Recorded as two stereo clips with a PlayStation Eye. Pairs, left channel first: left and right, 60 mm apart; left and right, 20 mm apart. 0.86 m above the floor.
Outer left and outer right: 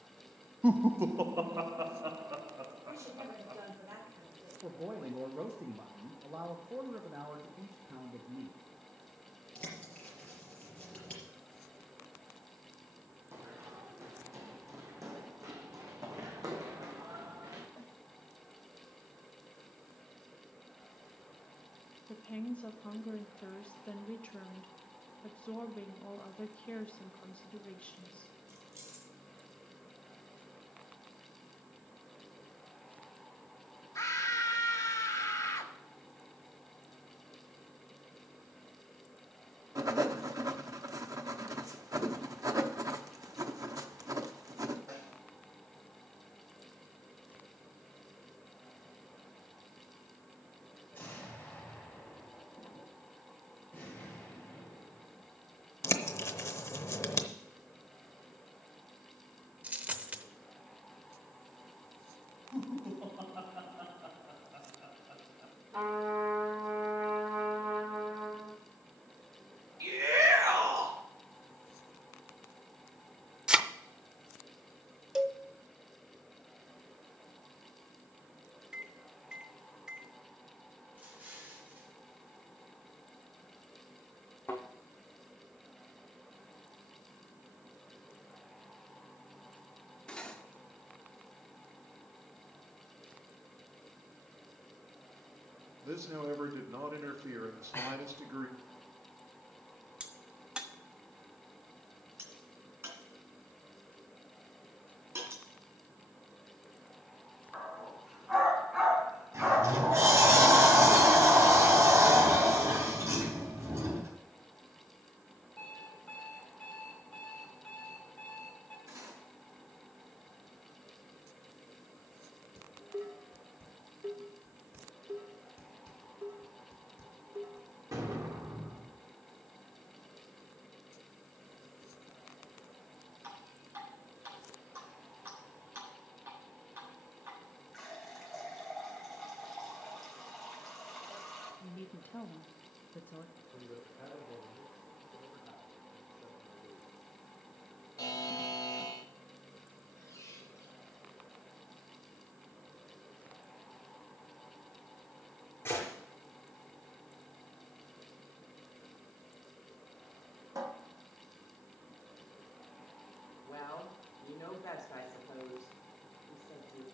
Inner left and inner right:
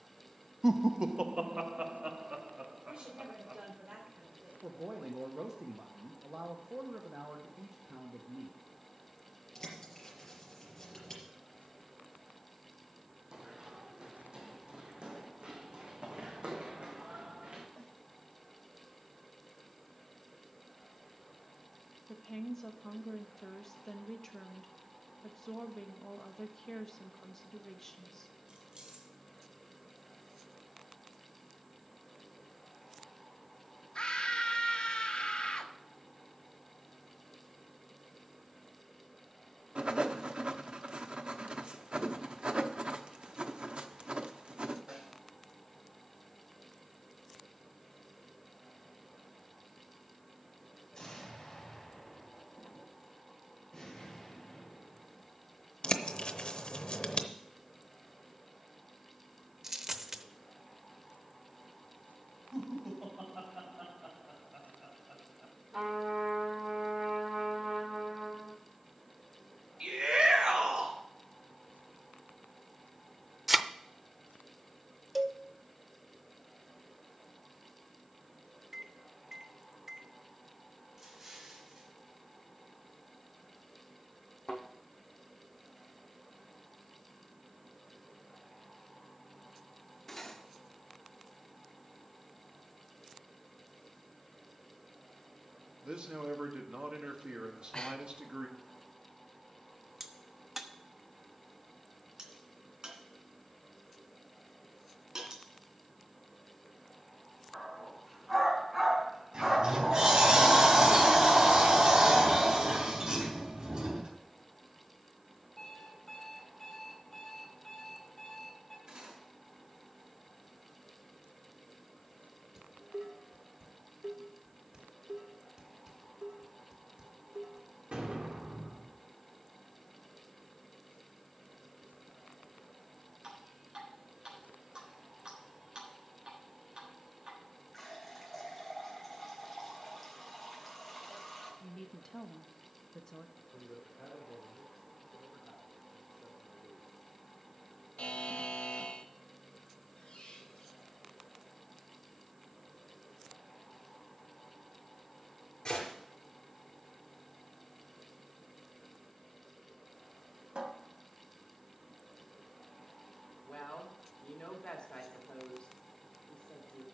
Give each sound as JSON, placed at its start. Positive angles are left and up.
{"t": 0.6, "sound": "laughter", "side_deg": -20, "distance_m": 0.6}
{"t": 2.9, "sound": "a woman speaking", "side_deg": -65, "distance_m": 3.5}
{"t": 4.6, "sound": "a man speaking", "side_deg": -35, "distance_m": 1.1}
{"t": 9.6, "sound": "a bird", "side_deg": 20, "distance_m": 4.5}
{"t": 13.3, "sound": "running footsteps", "side_deg": -45, "distance_m": 2.5}
{"t": 17.8, "sound": "a snare drum", "side_deg": 55, "distance_m": 4.5}
{"t": 22.1, "sound": "a woman speaking", "side_deg": 20, "distance_m": 1.0}
{"t": 28.5, "sound": "keys jangling", "side_deg": -50, "distance_m": 1.9}
{"t": 34.0, "sound": "a scream", "side_deg": 60, "distance_m": 1.3}
{"t": 39.8, "sound": "writing", "side_deg": -70, "distance_m": 0.8}
{"t": 44.9, "sound": "a snare drum", "side_deg": -60, "distance_m": 6.0}
{"t": 50.9, "sound": "an explosion", "side_deg": 30, "distance_m": 4.5}
{"t": 55.8, "sound": "a bird", "side_deg": 50, "distance_m": 0.8}
{"t": 59.6, "sound": "a dropped coin", "side_deg": -25, "distance_m": 0.8}
{"t": 62.5, "sound": "laughter", "side_deg": -25, "distance_m": 4.5}
{"t": 65.7, "sound": "a trumpet", "side_deg": -40, "distance_m": 3.5}
{"t": 69.8, "sound": "a shout", "side_deg": -65, "distance_m": 4.5}
{"t": 73.5, "sound": "a thud", "side_deg": -15, "distance_m": 0.5}
{"t": 75.2, "sound": "a cowbell", "side_deg": -10, "distance_m": 0.7}
{"t": 78.7, "sound": "a microwave", "side_deg": -15, "distance_m": 0.7}
{"t": 81.0, "sound": "an explosion", "side_deg": -25, "distance_m": 4.0}
{"t": 84.5, "sound": "a thud", "side_deg": 30, "distance_m": 4.0}
{"t": 90.1, "sound": "cutlery clinking", "side_deg": 15, "distance_m": 1.1}
{"t": 95.8, "sound": "a man speaking", "side_deg": -55, "distance_m": 1.6}
{"t": 97.5, "sound": "breathing", "side_deg": 40, "distance_m": 0.7}
{"t": 100.0, "sound": "a crack", "side_deg": -15, "distance_m": 1.0}
{"t": 102.2, "sound": "a crack", "side_deg": -40, "distance_m": 2.5}
{"t": 107.5, "sound": "a dog barking", "side_deg": -10, "distance_m": 3.0}
{"t": 109.3, "sound": "a sliding door", "side_deg": -50, "distance_m": 3.5}
{"t": 115.6, "sound": "an alarm clock", "side_deg": 25, "distance_m": 3.0}
{"t": 118.9, "sound": "cutlery clinking", "side_deg": -55, "distance_m": 5.0}
{"t": 122.6, "sound": "dishes clattering", "side_deg": -40, "distance_m": 1.6}
{"t": 127.9, "sound": "an explosion", "side_deg": -70, "distance_m": 2.5}
{"t": 133.2, "sound": "dripping", "side_deg": -45, "distance_m": 4.0}
{"t": 137.7, "sound": "a running tap", "side_deg": 5, "distance_m": 3.5}
{"t": 141.6, "sound": "a woman speaking", "side_deg": 30, "distance_m": 0.7}
{"t": 143.4, "sound": "a man speaking", "side_deg": 10, "distance_m": 2.0}
{"t": 148.0, "sound": "a buzzer", "side_deg": 80, "distance_m": 0.7}
{"t": 150.0, "sound": "a squeak", "side_deg": 60, "distance_m": 2.5}
{"t": 155.7, "sound": "a gunshot", "side_deg": 40, "distance_m": 4.5}
{"t": 160.6, "sound": "a cupboard door", "side_deg": -75, "distance_m": 1.7}
{"t": 163.4, "sound": "a woman speaking", "side_deg": 65, "distance_m": 2.0}